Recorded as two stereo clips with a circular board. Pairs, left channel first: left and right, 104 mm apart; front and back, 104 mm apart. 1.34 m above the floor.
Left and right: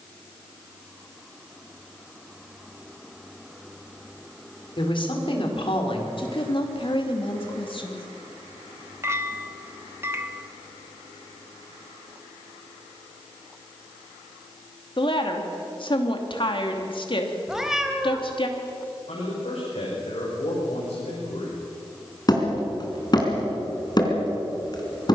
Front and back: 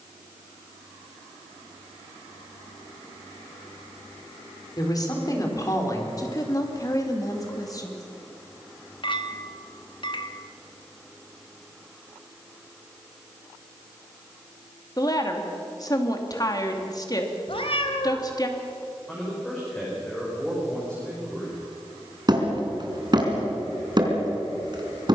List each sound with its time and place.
4.8 s a woman speaking: 50° left, 4 m; by 6.1 s 60° left, 3 m
6.2 s a woman speaking: 55° left, 2.5 m
9.0 s a clink: 30° right, 1.2 m
15.0 s a woman speaking: 50° left, 2.5 m
17.5 s a cat meowing: 5° right, 2.0 m
19.1 s a man speaking: 80° left, 6 m
22.3 s hammering: 135° left, 3.5 m